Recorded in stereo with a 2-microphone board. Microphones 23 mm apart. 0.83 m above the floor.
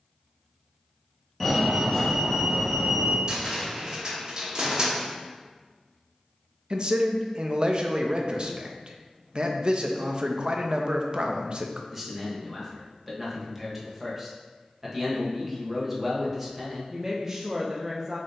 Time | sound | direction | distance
1.4 | a fire alarm | 15° left (ahead or behind) | 1.3 m
3.3 | a cupboard door | 35° right (ahead or behind) | 0.9 m
6.7 | a man speaking | 35° right (ahead or behind) | 0.5 m
11.9 | a man speaking | 5° right (ahead or behind) | 1.0 m
16.9 | a woman speaking | 15° right (ahead or behind) | 0.5 m